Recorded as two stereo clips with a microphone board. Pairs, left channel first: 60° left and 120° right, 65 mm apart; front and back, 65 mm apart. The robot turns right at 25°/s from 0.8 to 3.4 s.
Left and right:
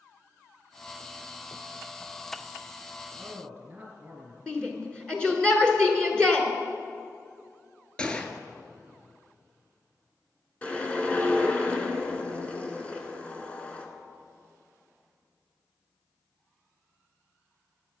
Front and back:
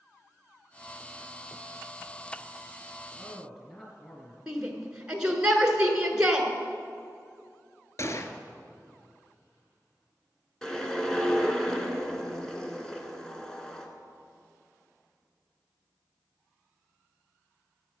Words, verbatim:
Leaving, and you'll never see me again!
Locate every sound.
3.1 s a man speaking: 70° right, 1.9 m; by 4.4 s 65° right, 1.9 m
4.5 s a shout: 115° left, 1.4 m
8.0 s a gunshot: 10° right, 1.0 m
10.6 s a whoosh: 60° left, 1.5 m